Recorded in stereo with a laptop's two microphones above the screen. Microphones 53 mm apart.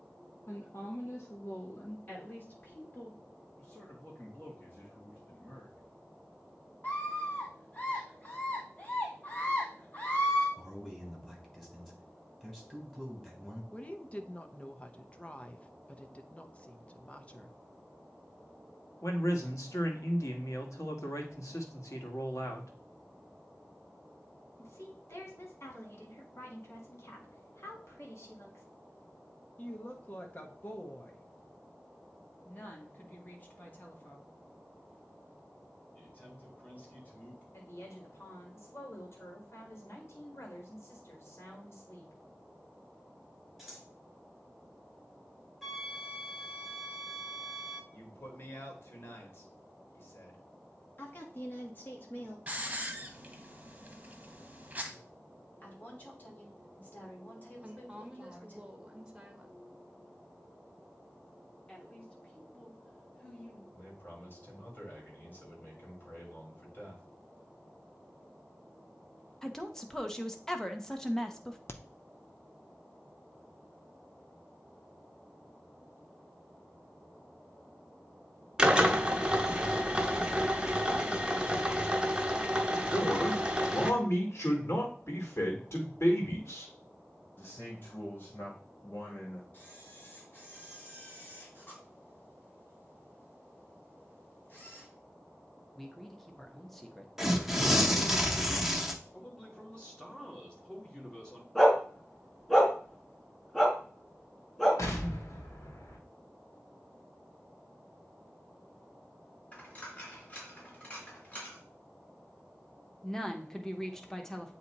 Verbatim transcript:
An ominous roland. At least people... Assertive-looking bloke is it who has been murdered. Far away in the black distance, there still glowed that one... William did not know how to drive, but it did not seem to matter. When risen, stir an Indian meal till of the right consistency to roll out. See, there's Miss Adelaide in her riding dress and cap. How pretty she looks. You look like a boy. None could be reached by telephone. The attempt of Kerensky to move... At the edge of the pond, the slow little turtle found his nineteen brothers and sisters sound asleep. You put me out tonight, he said. I've got the United States mail. Add one chopped onion and stir in one tablespoonful of flour until... and silent. At least people who you... They promised him other agonies that would make him pray long for death. I don't suppose she was ever in such a mess before. Raw meat should not be fed to babies. The same tools, not one in a... We agree to keep our own secret. Probably from the stars, the whole universe on... None could be reached by telephone.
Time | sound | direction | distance
0.5 | a woman speaking | 55° left (ahead or behind) | 1.1 m
2.1 | a woman speaking | 35° left (ahead or behind) | 3 m
3.6 | a man speaking | 30° left (ahead or behind) | 1.8 m
6.8 | a scream | 30° left (ahead or behind) | 0.9 m
10.6 | a man speaking | 5° left (ahead or behind) | 3.5 m
13.7 | a woman speaking | 25° left (ahead or behind) | 0.8 m
19.0 | a man speaking | 75° left (ahead or behind) | 1.4 m
24.6 | a woman speaking | 60° left (ahead or behind) | 2.5 m
29.6 | a woman speaking | 40° left (ahead or behind) | 0.7 m
32.5 | a woman speaking | 35° left (ahead or behind) | 2 m
36.0 | a man speaking | 35° left (ahead or behind) | 4.5 m
37.5 | a woman speaking | 55° left (ahead or behind) | 1.6 m
43.6 | scissors | centre (ahead or behind) | 3.5 m
45.6 | a flute | centre (ahead or behind) | 1.2 m
47.9 | a man speaking | 50° left (ahead or behind) | 1.5 m
51.0 | a woman speaking | 40° left (ahead or behind) | 2 m
52.5 | a hiss | 25° right (ahead or behind) | 1.3 m
55.6 | a woman speaking | 35° left (ahead or behind) | 3 m
57.6 | a woman speaking | 10° right (ahead or behind) | 1.3 m
61.7 | a woman speaking | 20° left (ahead or behind) | 2.5 m
63.7 | a man speaking | 35° left (ahead or behind) | 3.5 m
69.4 | a woman speaking | 10° left (ahead or behind) | 0.8 m
71.7 | a crack | 50° left (ahead or behind) | 0.7 m
78.6 | a drill | 20° right (ahead or behind) | 0.9 m
82.9 | a man speaking | 60° left (ahead or behind) | 1.5 m
87.4 | a man speaking | 45° left (ahead or behind) | 1.4 m
89.5 | a camera shutter | 40° left (ahead or behind) | 3.5 m
95.8 | a man speaking | 5° left (ahead or behind) | 1.2 m
97.2 | tearing paper | 10° right (ahead or behind) | 0.6 m
99.1 | a man speaking | 15° left (ahead or behind) | 2 m
101.5 | a dog barking | 5° left (ahead or behind) | 5 m
104.8 | an explosion | 80° left | 1.4 m
109.5 | a dropped coin | 25° left (ahead or behind) | 3 m
113.0 | a woman speaking | 10° left (ahead or behind) | 0.8 m